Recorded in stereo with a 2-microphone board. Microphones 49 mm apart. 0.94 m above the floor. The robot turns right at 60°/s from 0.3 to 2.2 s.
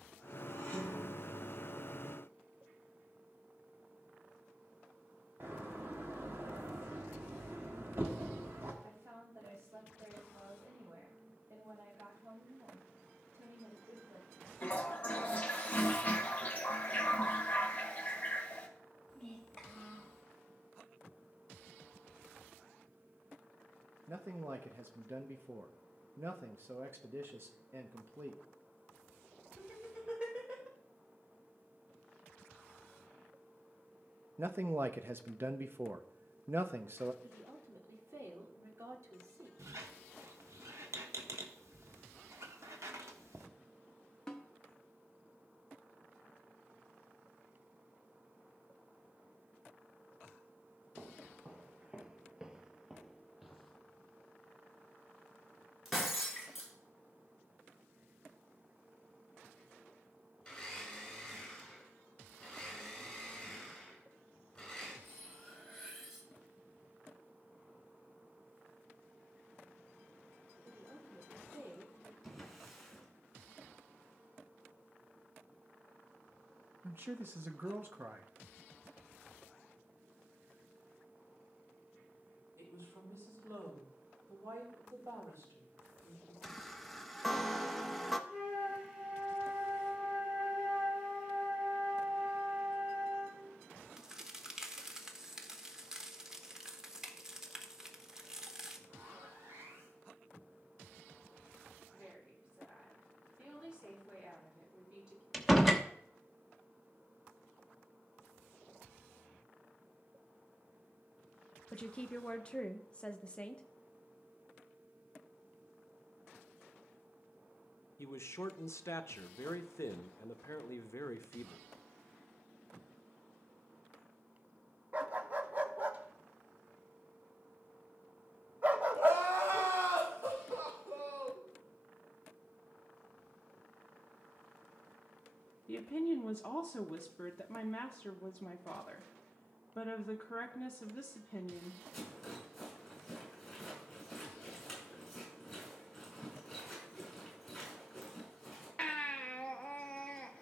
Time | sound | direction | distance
0.5 | dishes clattering | 110° left | 4 m
5.4 | a door slam | 55° right (ahead or behind) | 1.5 m
8.8 | a woman speaking | 65° right (ahead or behind) | 4 m
14.6 | a toilet flushing | 30° left (ahead or behind) | 1.4 m
19.1 | a child speaking | centre (ahead or behind) | 1.7 m
24.1 | a man speaking | 50° right (ahead or behind) | 0.9 m
29.6 | laughter | 25° right (ahead or behind) | 3.5 m
34.4 | a man speaking | 50° right (ahead or behind) | 0.7 m
37.2 | a woman speaking | 75° right (ahead or behind) | 2 m
39.6 | a squeak | 75° right (ahead or behind) | 1.1 m
44.3 | a snare drum | 15° left (ahead or behind) | 1.2 m
51.0 | footsteps | 20° right (ahead or behind) | 1.5 m
55.9 | breaking glass | 5° right (ahead or behind) | 5.5 m
60.4 | a blender | 5° left (ahead or behind) | 5.5 m
65.0 | cutlery clinking | 5° right (ahead or behind) | 6 m
70.6 | a woman speaking | 70° right (ahead or behind) | 3 m
72.2 | a drawer | centre (ahead or behind) | 2.5 m
76.8 | a man speaking | 50° right (ahead or behind) | 0.8 m
82.6 | a woman speaking | 70° right (ahead or behind) | 5 m
86.4 | a chime | centre (ahead or behind) | 0.8 m
88.3 | a flute | 25° right (ahead or behind) | 2.5 m
94.0 | a crack | 10° right (ahead or behind) | 1.2 m
98.9 | a zipper | 65° right (ahead or behind) | 2.5 m
101.9 | a woman speaking | 20° right (ahead or behind) | 6 m
105.3 | a door slam | centre (ahead or behind) | 1.0 m
111.7 | a woman speaking | 25° left (ahead or behind) | 0.8 m
118.0 | a man speaking | 65° left (ahead or behind) | 0.7 m
124.9 | a dog barking | 35° right (ahead or behind) | 0.7 m
128.9 | crying | 70° right (ahead or behind) | 5 m
135.7 | a woman speaking | 25° left (ahead or behind) | 0.8 m
141.9 | a rattle | centre (ahead or behind) | 5.5 m
148.8 | a baby crying | 20° left (ahead or behind) | 1.0 m